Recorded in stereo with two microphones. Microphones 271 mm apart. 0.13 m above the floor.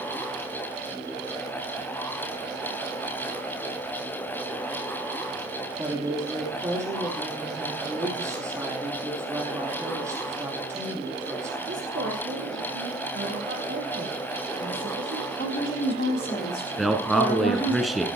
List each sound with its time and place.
5.8 s a woman speaking: 10° right (ahead or behind), 3.5 m
11.7 s a woman speaking: 45° right (ahead or behind), 4.5 m
15.4 s a woman speaking: 40° left (ahead or behind), 5 m
16.8 s a man speaking: centre (ahead or behind), 1.2 m